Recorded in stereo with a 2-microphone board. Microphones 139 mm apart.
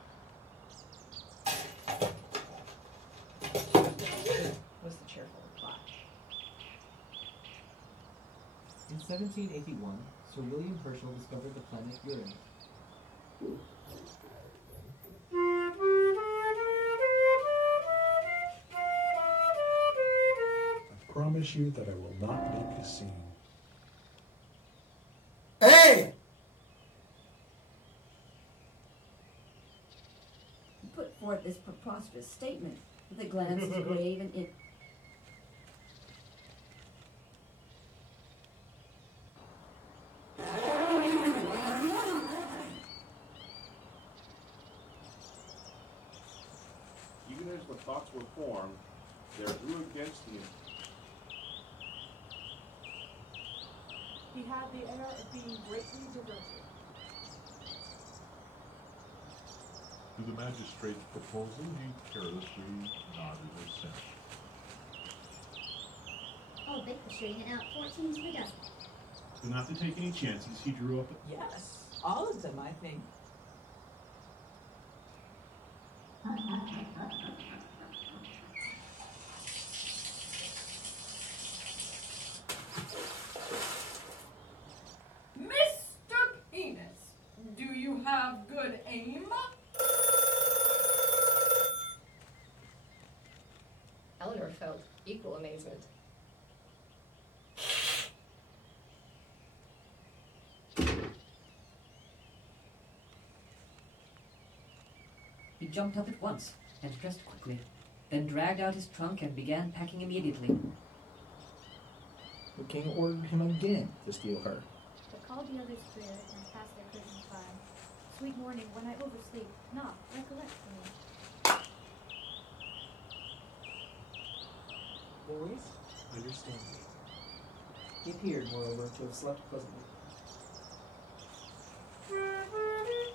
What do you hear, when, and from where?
1.5 s a rattle: 50° right (ahead or behind), 0.8 m
4.1 s a woman speaking: 65° right (ahead or behind), 1.1 m
8.9 s a man speaking: 65° right (ahead or behind), 1.4 m
13.4 s scissors: 5° right (ahead or behind), 1.5 m
15.3 s a flute: 45° right (ahead or behind), 1.3 m
20.9 s a man speaking: 60° left (ahead or behind), 0.9 m
22.3 s a piano: 60° left (ahead or behind), 0.8 m
25.6 s a shout: 40° left (ahead or behind), 0.5 m
30.8 s a woman speaking: 25° left (ahead or behind), 1.0 m
33.4 s laughter: 20° left (ahead or behind), 1.0 m
40.4 s a zipper: 15° right (ahead or behind), 0.5 m
47.3 s a man speaking: 30° left (ahead or behind), 0.7 m
49.5 s a pop: 25° left (ahead or behind), 0.5 m
54.3 s a woman speaking: 20° right (ahead or behind), 1.0 m
60.2 s a man speaking: 20° left (ahead or behind), 1.1 m
66.7 s a woman speaking: 85° left, 1.3 m
69.4 s a man speaking: 25° right (ahead or behind), 1.3 m
71.2 s a woman speaking: 15° left (ahead or behind), 0.9 m
76.2 s laughter: 35° right (ahead or behind), 0.9 m
78.5 s a running tap: 65° right (ahead or behind), 0.8 m
82.5 s a splash: 20° right (ahead or behind), 0.9 m
85.4 s a shout: 15° left (ahead or behind), 0.9 m
89.7 s a phone ringing: 30° right (ahead or behind), 1.0 m
94.2 s a woman speaking: 5° left (ahead or behind), 1.1 m
97.6 s a hiss: 5° right (ahead or behind), 0.8 m
100.8 s a gunshot: centre (ahead or behind), 1.6 m
105.6 s a man speaking: 65° left (ahead or behind), 1.2 m
110.5 s a thud: 35° left (ahead or behind), 0.6 m
112.6 s a man speaking: 45° left (ahead or behind), 0.5 m
115.1 s a woman speaking: 15° right (ahead or behind), 1.0 m
121.5 s a clap: 25° left (ahead or behind), 0.6 m
125.2 s a woman speaking: 15° right (ahead or behind), 1.1 m
128.1 s a man speaking: 60° left (ahead or behind), 0.8 m
132.1 s a flute: 15° right (ahead or behind), 1.2 m